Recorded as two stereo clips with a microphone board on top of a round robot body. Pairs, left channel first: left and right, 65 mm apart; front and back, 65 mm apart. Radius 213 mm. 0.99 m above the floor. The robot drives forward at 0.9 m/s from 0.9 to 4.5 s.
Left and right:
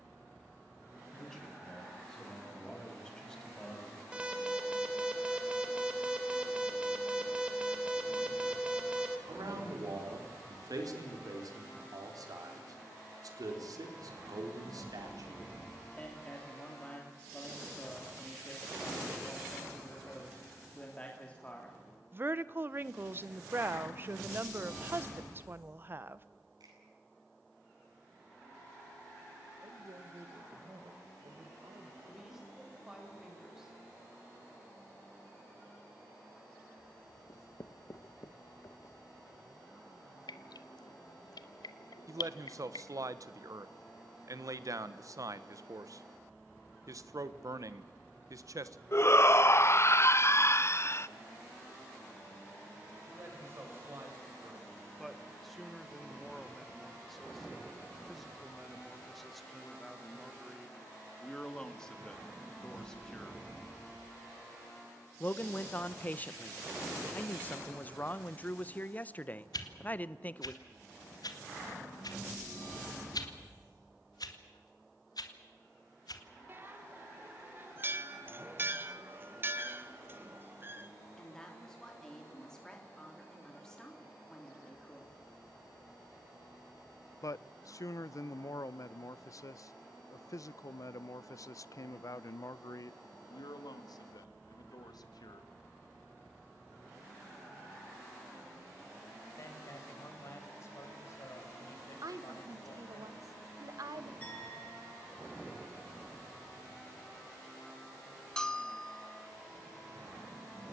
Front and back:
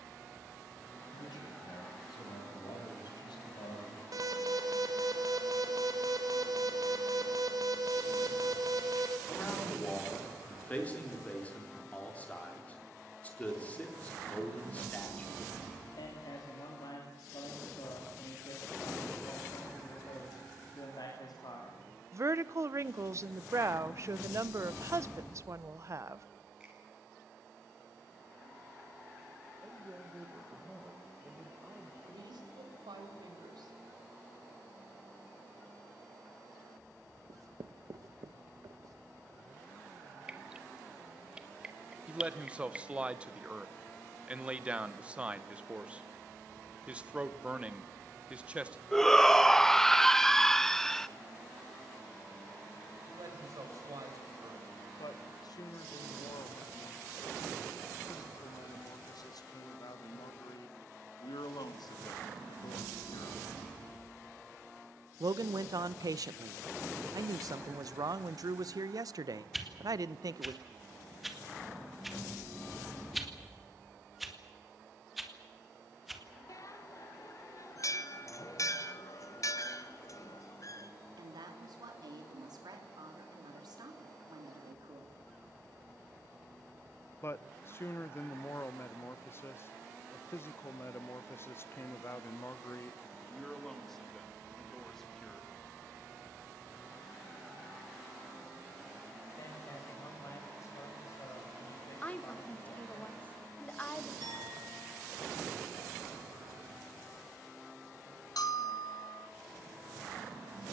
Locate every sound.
1.1 s a man speaking: 10° left, 8 m; by 4.0 s 15° left, 5.5 m
4.1 s an alarm: 160° right, 3 m
9.3 s a man speaking: 65° right, 4 m
16.0 s a man speaking: 20° left, 3.5 m
22.1 s a woman speaking: 140° right, 0.9 m
26.6 s a finger snap: 100° right, 9.5 m
29.6 s a man speaking: 100° right, 1.7 m
32.0 s a woman speaking: 170° right, 5 m
37.3 s writing: 140° left, 0.5 m
40.3 s dripping: 100° left, 0.7 m
42.1 s a man speaking: 110° right, 1.4 m
48.9 s a shout: 80° left, 0.9 m
53.1 s a man speaking: 145° right, 6 m
55.0 s a man speaking: 5° left, 1.6 m
61.2 s a man speaking: 10° left, 2.5 m
65.2 s a man speaking: 155° left, 0.8 m
69.5 s a whoosh: 90° left, 2 m
76.5 s a bell: 35° right, 1.5 m
81.2 s a woman speaking: 170° left, 3.5 m
87.2 s a man speaking: 55° left, 0.5 m
93.3 s a man speaking: 85° left, 2.0 m
99.4 s a man speaking: 45° left, 5 m
102.0 s a woman speaking: 65° right, 1.6 m
104.2 s a clink: 160° left, 9 m
108.4 s a bell: 15° left, 2 m